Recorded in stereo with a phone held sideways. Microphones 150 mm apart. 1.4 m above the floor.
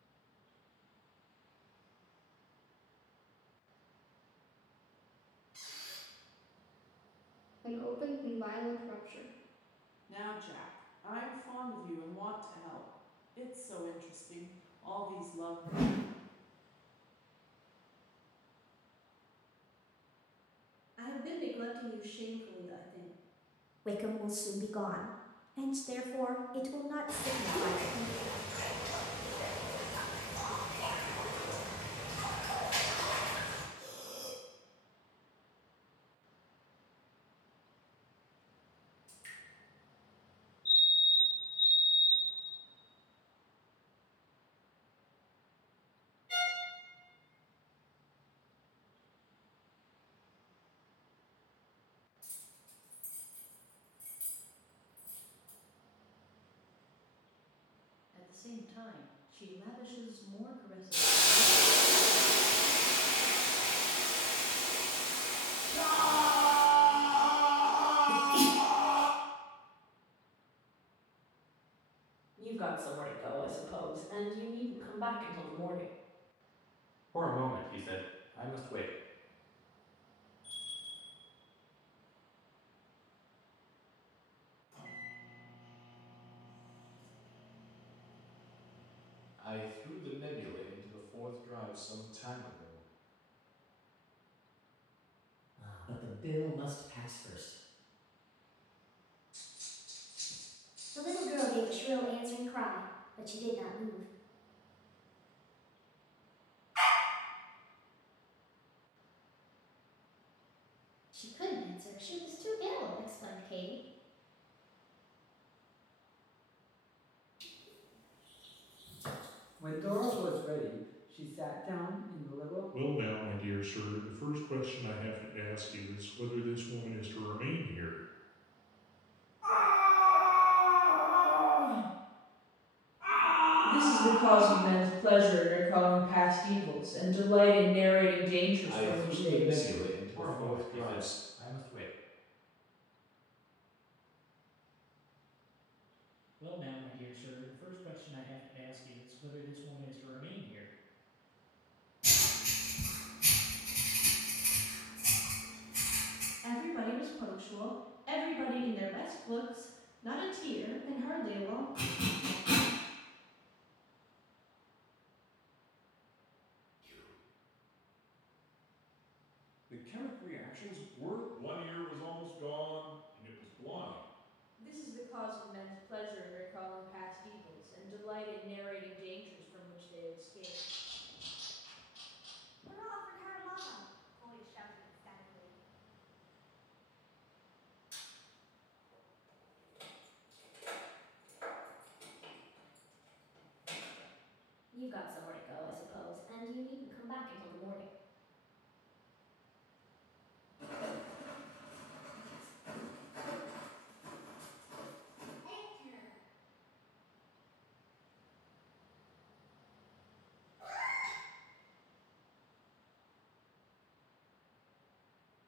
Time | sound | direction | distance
5.5 | a squeak | 5° left (ahead or behind) | 1.7 m
7.6 | a woman speaking | 25° right (ahead or behind) | 0.7 m
10.1 | a woman speaking | 45° left (ahead or behind) | 0.5 m
15.6 | a whoosh | 25° left (ahead or behind) | 1.9 m
21.0 | a woman speaking | 80° right | 0.5 m
23.9 | a woman speaking | centre (ahead or behind) | 0.5 m
27.1 | a bird | 30° left (ahead or behind) | 1.7 m
33.8 | breathing | 45° right (ahead or behind) | 1.0 m
39.1 | dripping | 50° left (ahead or behind) | 1.0 m
40.6 | a fire alarm | 20° right (ahead or behind) | 1.4 m
46.3 | a violin | 35° left (ahead or behind) | 0.9 m
52.2 | keys jangling | 50° left (ahead or behind) | 1.2 m
58.1 | a woman speaking | 10° right (ahead or behind) | 0.6 m
60.9 | a hiss | 30° left (ahead or behind) | 0.7 m
65.7 | a scream | 35° left (ahead or behind) | 0.8 m
68.1 | a sneeze | 45° right (ahead or behind) | 0.8 m
72.4 | a woman speaking | 5° left (ahead or behind) | 1.6 m
77.1 | a man speaking | 25° left (ahead or behind) | 0.8 m
80.4 | a bell | 15° left (ahead or behind) | 2.0 m
84.7 | a microwave | 40° left (ahead or behind) | 1.4 m
89.4 | a man speaking | 30° right (ahead or behind) | 1.0 m
95.6 | a man speaking | 40° left (ahead or behind) | 0.6 m
99.3 | a dropped coin | 20° right (ahead or behind) | 1.7 m
101.0 | a woman speaking | centre (ahead or behind) | 1.1 m
106.8 | a dog barking | 5° left (ahead or behind) | 1.6 m
111.1 | a woman speaking | 30° left (ahead or behind) | 0.7 m
117.4 | crushing | 20° left (ahead or behind) | 2.0 m
119.6 | a man speaking | 10° left (ahead or behind) | 1.3 m
122.7 | a man speaking | 55° right (ahead or behind) | 0.6 m
129.4 | a scream | 15° left (ahead or behind) | 0.6 m
133.7 | a woman speaking | 75° left (ahead or behind) | 1.0 m
138.6 | a man speaking | 25° left (ahead or behind) | 1.5 m
140.2 | a man speaking | 15° left (ahead or behind) | 1.9 m
146.4 | a man speaking | 65° right (ahead or behind) | 0.7 m
152.0 | writing | 50° left (ahead or behind) | 1.2 m
156.4 | a woman speaking | 30° left (ahead or behind) | 1.6 m
161.8 | a zipper | 30° left (ahead or behind) | 0.9 m
166.8 | whispering | centre (ahead or behind) | 1.2 m
169.7 | a man speaking | 80° left | 0.6 m
171.3 | a man speaking | 75° left (ahead or behind) | 0.9 m
174.6 | a woman speaking | 10° right (ahead or behind) | 0.9 m
180.4 | a bird | 45° left (ahead or behind) | 1.2 m
182.7 | a woman speaking | centre (ahead or behind) | 1.8 m
187.9 | a squeak | 10° left (ahead or behind) | 1.8 m
194.7 | a woman speaking | 20° left (ahead or behind) | 1.4 m
200.6 | writing | 40° left (ahead or behind) | 1.5 m
205.4 | a child speaking | 15° left (ahead or behind) | 1.8 m
210.6 | a cat meowing | 15° right (ahead or behind) | 1.6 m